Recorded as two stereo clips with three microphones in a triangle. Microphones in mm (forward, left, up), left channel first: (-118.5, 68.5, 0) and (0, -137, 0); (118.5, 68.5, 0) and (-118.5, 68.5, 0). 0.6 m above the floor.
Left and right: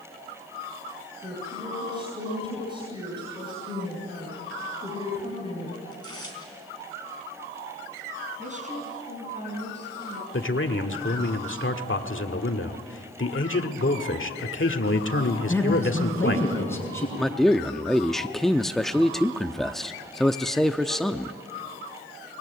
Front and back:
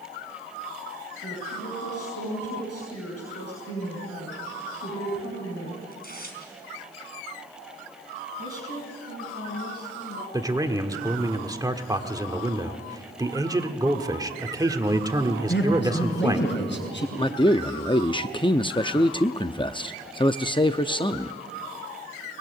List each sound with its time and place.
1.2 s a woman speaking: 10° left, 9 m
5.9 s tearing paper: 50° right, 4 m
8.4 s a woman speaking: straight ahead, 5 m
10.3 s a man speaking: 110° left, 1.6 m
15.5 s a man speaking: 40° left, 6.5 m
17.2 s a man speaking: 35° left, 0.6 m